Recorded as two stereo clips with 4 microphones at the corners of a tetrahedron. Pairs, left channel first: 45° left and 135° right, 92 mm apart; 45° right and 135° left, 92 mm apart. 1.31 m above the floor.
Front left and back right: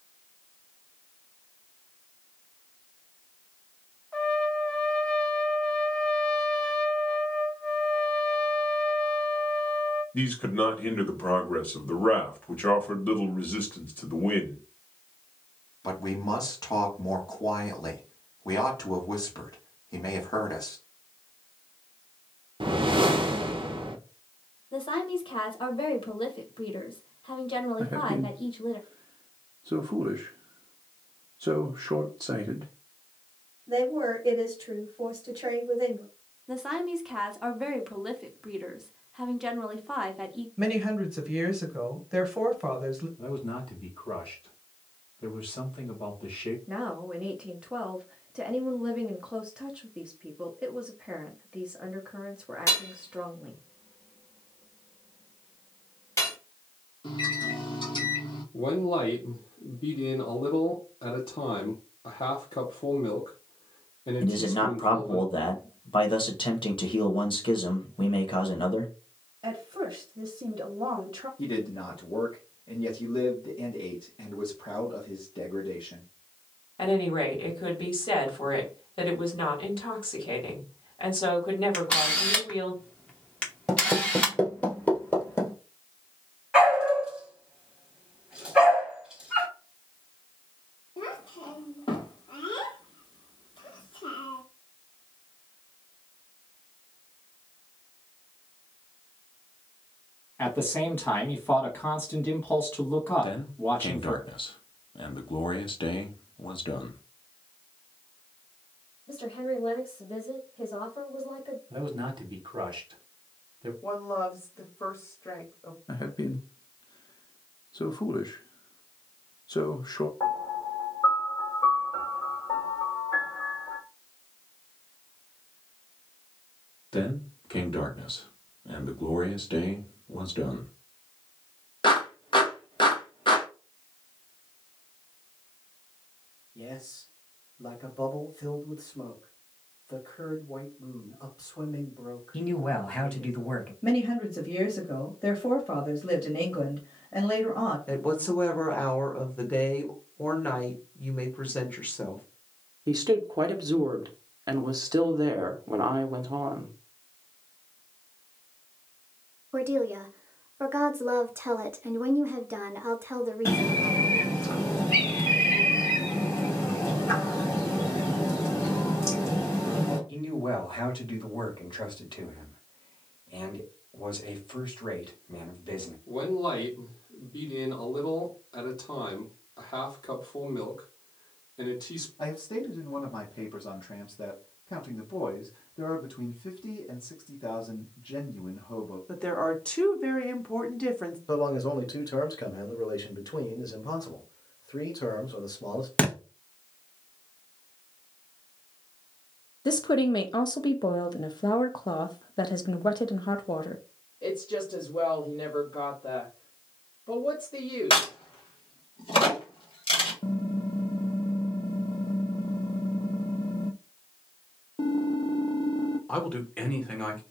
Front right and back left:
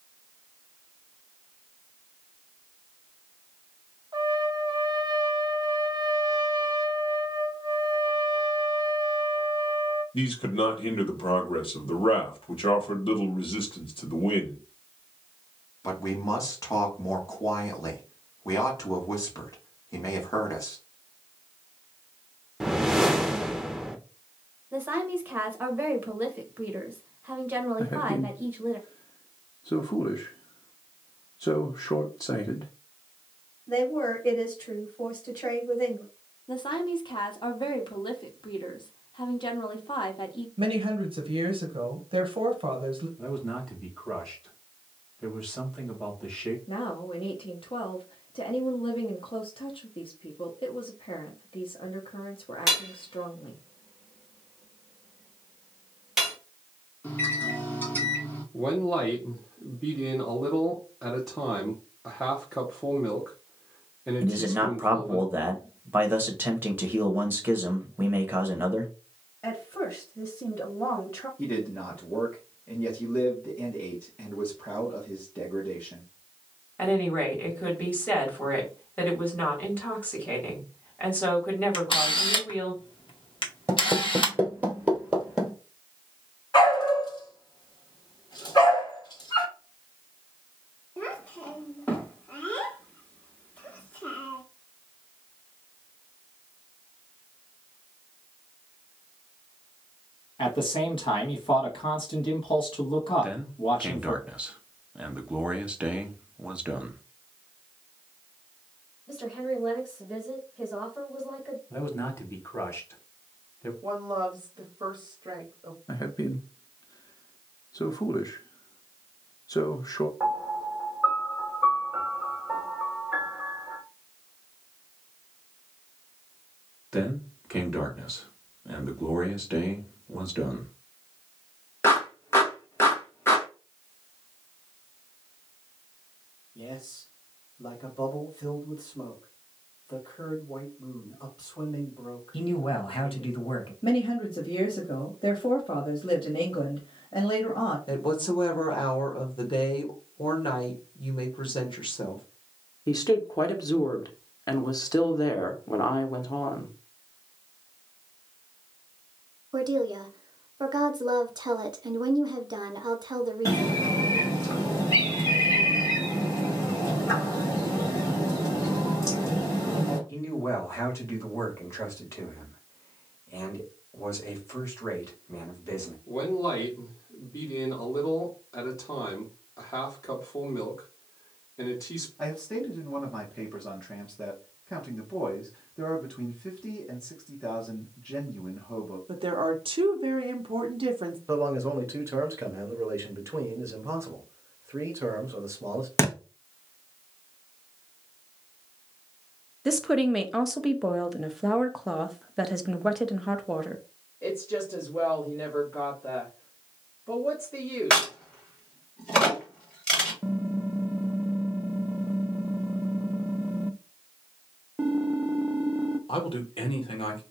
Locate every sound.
4.1 s a trumpet: 125° left, 0.7 m
10.1 s a man speaking: 25° right, 1.1 m
15.8 s a man speaking: 5° left, 1.3 m
22.6 s a whoosh: 140° right, 0.5 m
24.7 s a woman speaking: 65° left, 1.0 m
27.8 s a man speaking: 95° right, 0.6 m
33.7 s a woman speaking: 90° right, 1.1 m
36.5 s a woman speaking: 50° right, 0.8 m
40.6 s a woman speaking: 145° left, 1.0 m
43.2 s a man speaking: 40° left, 1.7 m
46.7 s a woman speaking: 55° right, 0.7 m
52.7 s hammering: 55° left, 1.1 m
57.0 s a microwave: 25° left, 1.1 m
58.5 s a man speaking: 40° left, 0.9 m
64.2 s a man speaking: 70° left, 1.0 m
69.4 s a woman speaking: 110° right, 0.8 m
71.4 s a man speaking: 30° left, 1.0 m
76.8 s a woman speaking: 25° left, 1.6 m
81.7 s a camera shutter: 30° right, 0.9 m
83.7 s footsteps: 150° left, 1.4 m; by 85.5 s 60° left, 1.5 m
86.5 s a dog barking: 55° right, 1.3 m
91.0 s a child speaking: 30° left, 1.4 m
100.4 s a man speaking: 25° right, 1.4 m
103.2 s a man speaking: 60° left, 0.7 m
109.1 s a woman speaking: 50° left, 1.7 m
111.7 s a man speaking: 105° right, 0.9 m
113.8 s a woman speaking: 100° left, 0.8 m
115.9 s a man speaking: 5° left, 0.7 m
120.2 s a piano: 60° left, 1.3 m
126.9 s a man speaking: 50° left, 1.2 m
131.8 s a clap: 20° left, 1.1 m
136.6 s a man speaking: 5° right, 1.7 m
142.3 s a man speaking: 35° right, 1.2 m
143.8 s a woman speaking: 15° right, 1.4 m
147.9 s a woman speaking: 30° right, 1.0 m
152.9 s a woman speaking: 90° right, 0.7 m
159.5 s a woman speaking: 165° left, 0.7 m
163.4 s a bird: 5° right, 1.5 m
170.1 s a man speaking: 15° left, 1.5 m
176.1 s a man speaking: 5° left, 1.4 m
182.2 s a man speaking: 35° left, 1.0 m
189.1 s a woman speaking: 125° left, 0.6 m
191.3 s a man speaking: 80° left, 0.9 m
196.0 s a thud: 20° right, 0.6 m
199.7 s a woman speaking: 50° left, 0.5 m
204.2 s a woman speaking: 15° left, 1.3 m
207.9 s a crack: 35° left, 1.6 m
210.2 s typing on a keyboard: 65° left, 0.5 m
216.1 s a man speaking: 35° right, 0.9 m